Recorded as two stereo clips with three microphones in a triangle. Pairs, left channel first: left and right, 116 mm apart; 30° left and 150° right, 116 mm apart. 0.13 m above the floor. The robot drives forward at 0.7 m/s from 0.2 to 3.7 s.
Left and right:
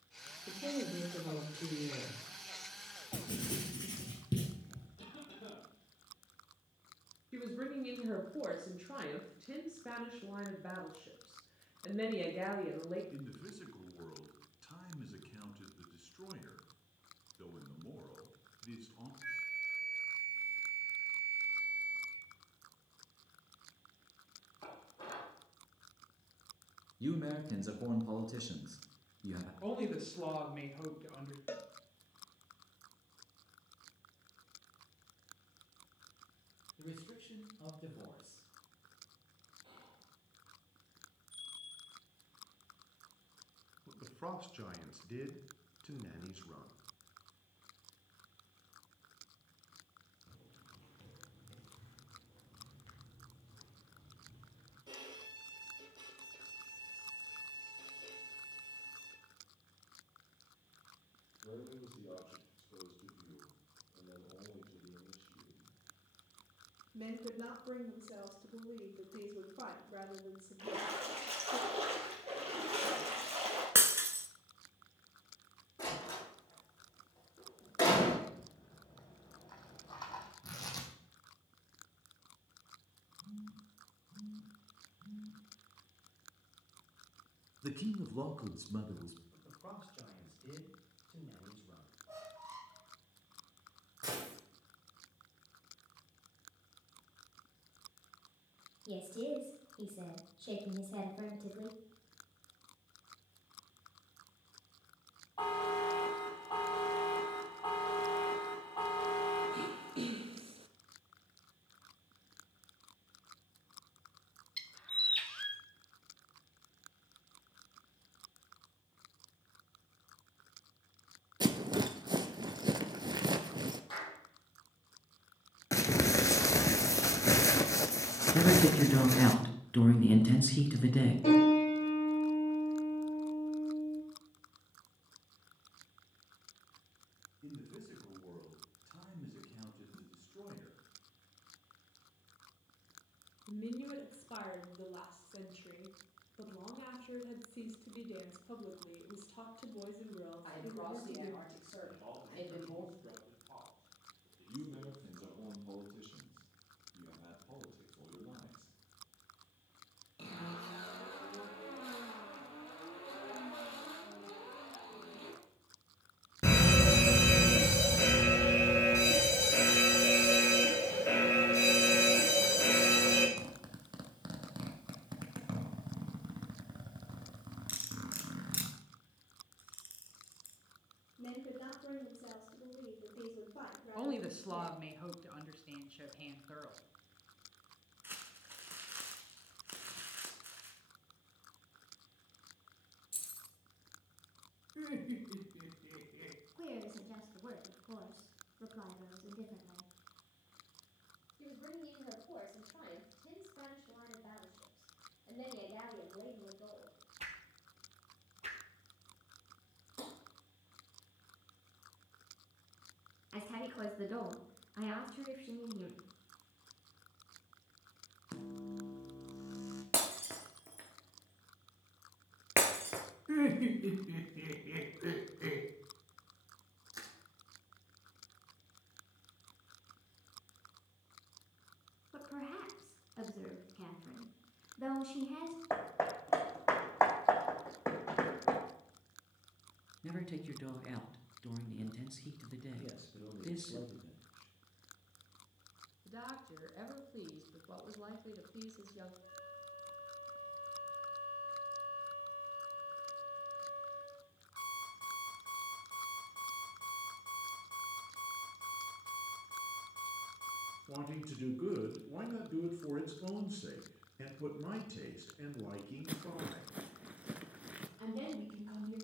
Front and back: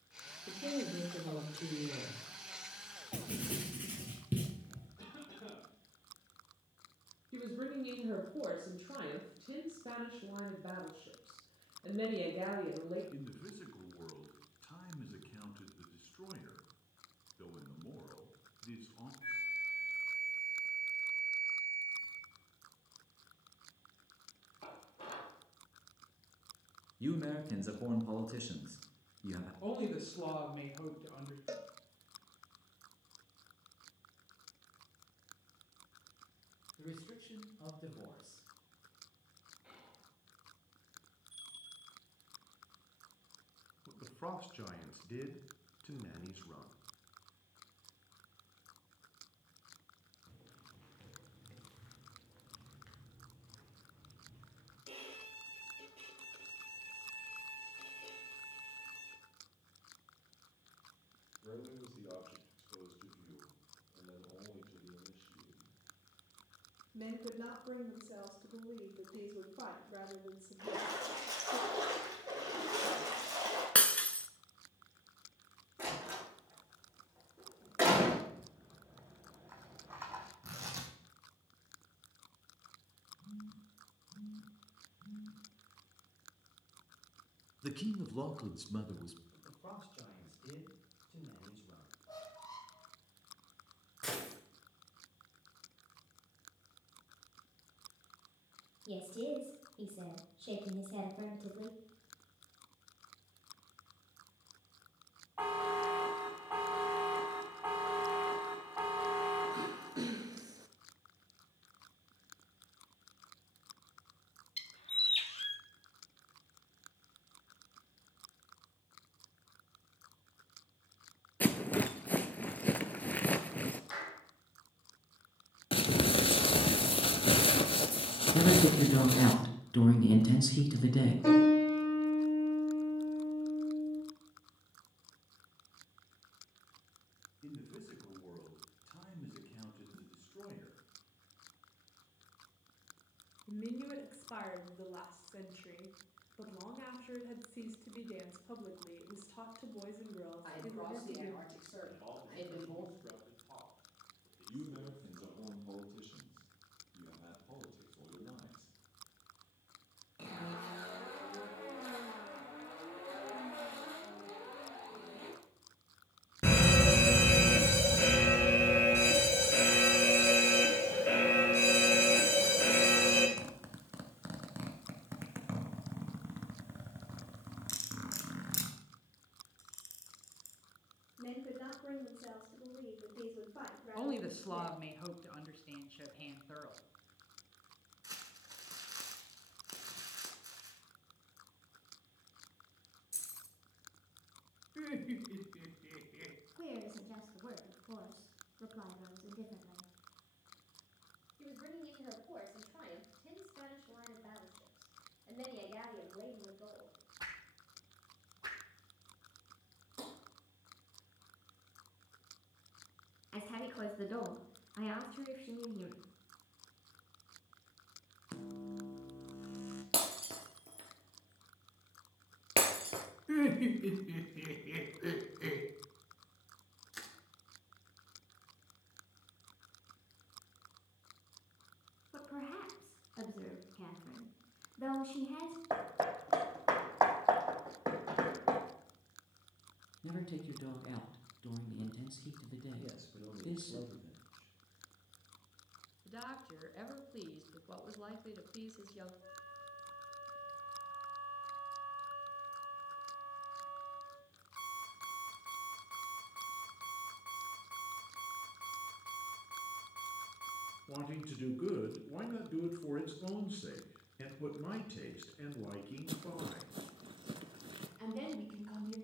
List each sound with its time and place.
0.5 s a woman speaking: 160° right, 2.5 m; by 2.3 s 165° right, 3.5 m
3.1 s writing: 130° left, 2 m; by 4.9 s 140° left, 2.5 m
5.0 s a cough: 85° left, 5.5 m
7.3 s a woman speaking: 165° right, 1.6 m
13.1 s a man speaking: 10° right, 1.6 m
19.2 s a flute: 10° right, 2.5 m
24.6 s dishes clattering: 50° left, 5 m
27.0 s a man speaking: 105° right, 1.3 m
29.6 s a woman speaking: 10° left, 3 m
31.5 s a cowbell: 155° left, 0.6 m
36.8 s a man speaking: 75° left, 3 m
39.6 s whispering: 70° right, 2 m
41.3 s a bell: 70° right, 2.5 m
43.9 s a man speaking: 25° right, 1.3 m
50.3 s footsteps: 105° left, 2.5 m; by 54.8 s 130° left, 7 m
54.9 s a violin: 135° right, 1.3 m
61.4 s a man speaking: 120° left, 6.5 m
66.9 s a woman speaking: 125° right, 4.5 m
70.6 s a splash: 100° right, 2.5 m
73.8 s breaking glass: 40° right, 0.7 m
75.8 s a door slam: 140° left, 6 m
78.3 s a rattle: 140° left, 1.6 m
80.4 s tearing paper: 145° left, 2 m
83.2 s a phone buzzing: 35° left, 5 m
87.6 s a man speaking: 65° right, 1.2 m
89.3 s a man speaking: 15° left, 4.5 m
92.1 s a squeak: 25° right, 1.2 m
94.0 s a gunshot: 55° right, 2 m
98.9 s a woman speaking: 130° right, 4.5 m
105.4 s a buzzer: 140° left, 2.5 m
109.5 s throat clearing: 100° right, 0.6 m
114.6 s a bird: 10° left, 0.7 m
121.4 s a rattle: 45° right, 0.5 m
123.9 s a clap: 130° left, 4 m
125.7 s crumpling: 35° left, 0.6 m
128.3 s a man speaking: 30° left, 1.6 m
131.2 s a piano: 85° left, 7.5 m
137.4 s a man speaking: 35° right, 2.5 m
139.9 s a snare drum: 170° left, 4 m
143.5 s a woman speaking: 95° left, 2.0 m
150.4 s a man speaking: 70° left, 7.5 m
151.8 s a man speaking: 90° right, 3 m
154.5 s a man speaking: 120° right, 3 m
160.2 s a zipper: 100° left, 4.5 m
166.4 s a fire alarm: 65° left, 2 m
173.4 s a zipper: 95° right, 1.2 m
177.7 s cutlery clinking: 25° right, 1.2 m
181.2 s a woman speaking: 100° left, 6.5 m
183.9 s a woman speaking: 25° right, 1.1 m
188.0 s crumpling: 140° right, 1.2 m
193.1 s keys jangling: 80° left, 1.2 m
194.8 s laughter: 75° right, 1.7 m
196.6 s a woman speaking: 120° right, 1.4 m
201.4 s a woman speaking: 130° left, 6.5 m
207.2 s a whoosh: 95° right, 1.5 m
210.0 s tapping: 150° left, 5 m
213.3 s a woman speaking: 35° right, 1.3 m
218.3 s a microwave: 75° left, 1.0 m
219.9 s breaking glass: 155° right, 1.6 m
223.3 s laughter: 65° right, 1.8 m
226.9 s crushing: 60° right, 1.5 m
232.1 s a woman speaking: 20° right, 1.6 m
235.7 s hammering: 155° left, 1.5 m
240.0 s a man speaking: 5° left, 1.6 m
242.8 s a man speaking: 155° left, 2 m
246.1 s a woman speaking: 70° right, 1.3 m
249.2 s a flute: 95° left, 7.5 m
254.6 s an alarm clock: 130° left, 6.5 m
260.9 s a man speaking: 35° right, 1.5 m
266.1 s a rattle: 165° right, 0.6 m
268.0 s a woman speaking: 65° right, 3 m